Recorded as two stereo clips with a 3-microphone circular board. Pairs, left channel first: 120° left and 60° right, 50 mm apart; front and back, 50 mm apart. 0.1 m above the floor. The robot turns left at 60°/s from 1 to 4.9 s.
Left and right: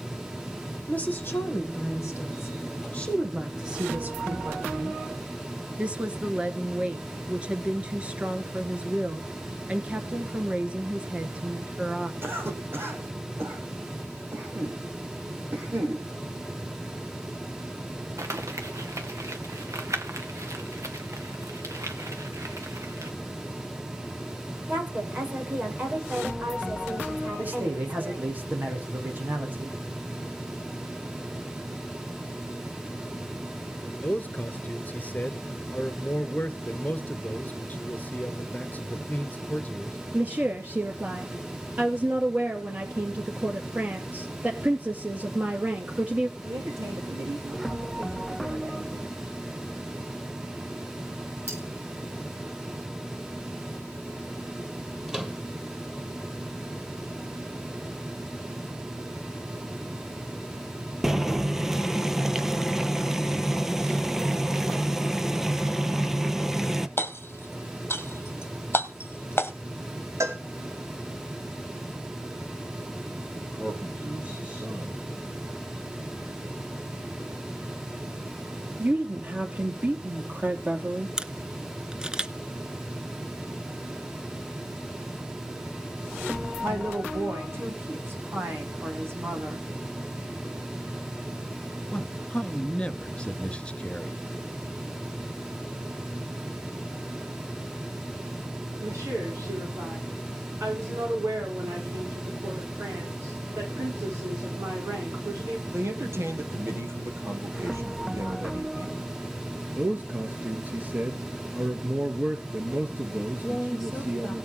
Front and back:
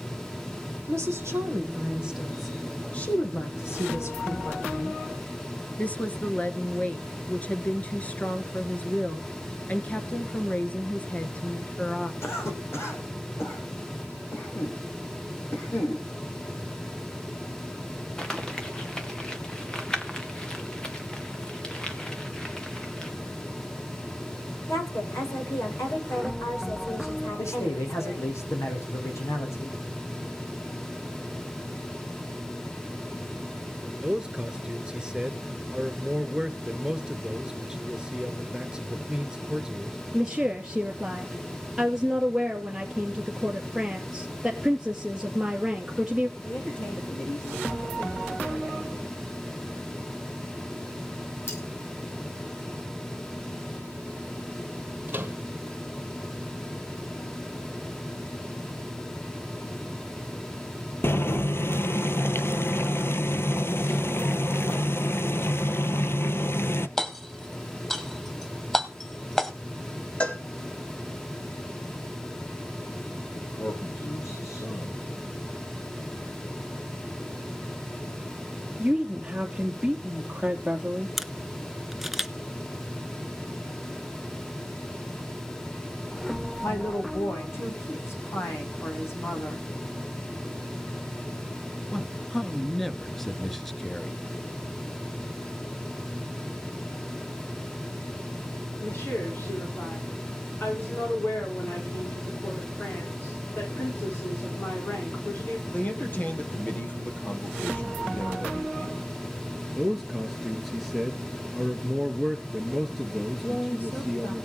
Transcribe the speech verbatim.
Missus Charlie, for instance. She would like to see this creep like me. This was the leaden weight which had been too strong for his will, and kept him from raising his head to meet her eyes. That's good. S O P on every third of our associations have. This theory has at least the merit of originality. Those costumes, he said, are of more worth than most of those which you will see on the backs of the Queen's courtiers. Monsieur, she replied, I was not aware when I came to the court of France that princesses of my rank were to be entertained at the meeting. You didn't have him beaten, cried Beverly. My little boy, too, keeps crying for his mother. Well, I'll never, said Missus Carey. Monsieur, she replied, I was not aware when I came to the court of France that princesses of my rank were to be... They entertained the committee for the convocation of the young lady. Those costumes, he said, are of more worth than most of those which you will see on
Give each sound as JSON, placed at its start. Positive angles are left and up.
{"t": 0.9, "sound": "a woman speaking", "azimuth_deg": 175, "distance_m": 5.0}
{"t": 5.8, "sound": "a woman speaking", "azimuth_deg": -25, "distance_m": 1.6}
{"t": 12.2, "sound": "a cough", "azimuth_deg": -25, "distance_m": 5.0}
{"t": 18.2, "sound": "crumpling", "azimuth_deg": -75, "distance_m": 2.0}
{"t": 24.7, "sound": "a woman speaking", "azimuth_deg": -5, "distance_m": 9.0}
{"t": 27.4, "sound": "a man speaking", "azimuth_deg": -10, "distance_m": 6.0}
{"t": 34.0, "sound": "a man speaking", "azimuth_deg": 125, "distance_m": 1.3}
{"t": 40.1, "sound": "a woman speaking", "azimuth_deg": -105, "distance_m": 2.0}
{"t": 46.4, "sound": "a man speaking", "azimuth_deg": -50, "distance_m": 7.0}
{"t": 51.5, "sound": "cutlery clinking", "azimuth_deg": -30, "distance_m": 8.5}
{"t": 55.1, "sound": "a microwave", "azimuth_deg": -140, "distance_m": 2.0}
{"t": 61.0, "sound": "boiling", "azimuth_deg": 20, "distance_m": 1.2}
{"t": 67.0, "sound": "hammering", "azimuth_deg": 80, "distance_m": 2.5}
{"t": 70.2, "sound": "a cowbell", "azimuth_deg": -60, "distance_m": 5.5}
{"t": 73.3, "sound": "a man speaking", "azimuth_deg": 0, "distance_m": 6.0}
{"t": 78.8, "sound": "a woman speaking", "azimuth_deg": -115, "distance_m": 2.5}
{"t": 81.2, "sound": "a camera shutter", "azimuth_deg": -105, "distance_m": 0.7}
{"t": 86.6, "sound": "a woman speaking", "azimuth_deg": -25, "distance_m": 7.5}
{"t": 91.9, "sound": "a man speaking", "azimuth_deg": 80, "distance_m": 1.2}
{"t": 98.8, "sound": "a woman speaking", "azimuth_deg": -45, "distance_m": 10.0}
{"t": 105.7, "sound": "a man speaking", "azimuth_deg": -50, "distance_m": 3.5}
{"t": 109.8, "sound": "a man speaking", "azimuth_deg": -90, "distance_m": 1.9}
{"t": 113.4, "sound": "a woman speaking", "azimuth_deg": 35, "distance_m": 2.5}